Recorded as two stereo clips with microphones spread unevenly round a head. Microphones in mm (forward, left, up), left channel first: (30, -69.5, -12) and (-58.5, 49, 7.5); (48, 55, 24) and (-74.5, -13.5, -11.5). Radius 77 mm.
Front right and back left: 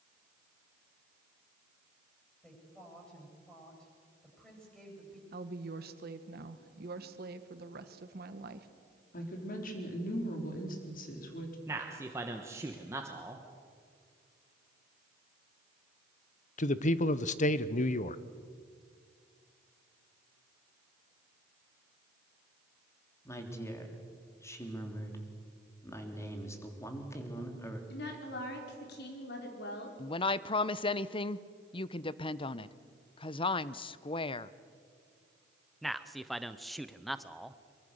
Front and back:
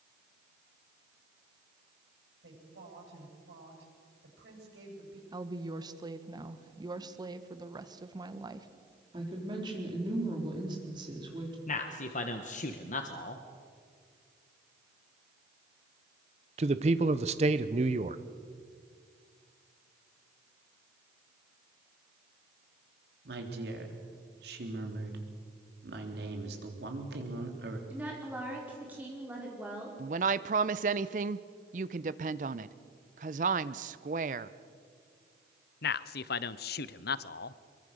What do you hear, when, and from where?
2.4 s a woman speaking: 140° right, 9 m
5.3 s a woman speaking: 145° left, 1.6 m
9.1 s a woman speaking: 85° right, 4 m
11.7 s a man speaking: 55° left, 1.3 m
16.6 s a man speaking: 95° right, 1.0 m
23.2 s a woman speaking: 125° right, 3.5 m
27.9 s a woman speaking: 70° right, 4.5 m
30.0 s a woman speaking: 110° right, 0.7 m
35.8 s a man speaking: 35° left, 0.8 m